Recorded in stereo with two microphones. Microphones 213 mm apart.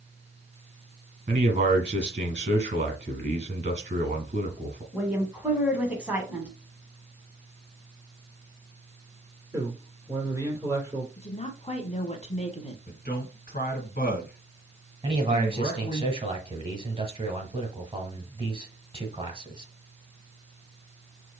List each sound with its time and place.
1.3 s a man speaking: 35° right (ahead or behind), 1.8 m
4.9 s a woman speaking: 5° right (ahead or behind), 1.8 m
9.5 s a man speaking: 15° right (ahead or behind), 3 m
11.2 s a woman speaking: 30° left (ahead or behind), 1.3 m
12.9 s a man speaking: 45° left (ahead or behind), 1.8 m
15.0 s a man speaking: 20° right (ahead or behind), 1.1 m